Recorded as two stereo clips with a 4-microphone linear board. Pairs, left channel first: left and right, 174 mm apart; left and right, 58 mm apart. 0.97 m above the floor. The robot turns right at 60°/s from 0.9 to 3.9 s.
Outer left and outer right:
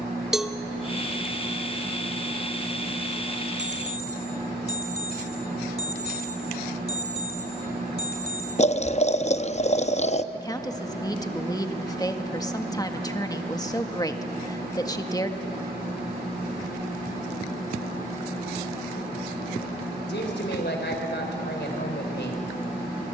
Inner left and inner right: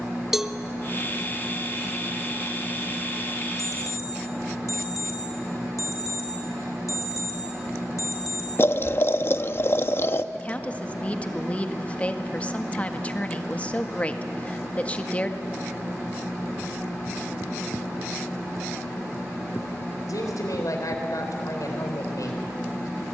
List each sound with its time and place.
0.3 s a cowbell: 5° right (ahead or behind), 1.0 m
3.6 s an alarm clock: 85° left, 8 m; by 8.5 s 65° left (ahead or behind), 8 m
8.6 s boiling: 40° left (ahead or behind), 0.7 m
10.3 s a woman speaking: 20° left (ahead or behind), 1.6 m
20.1 s a woman speaking: 80° left, 4 m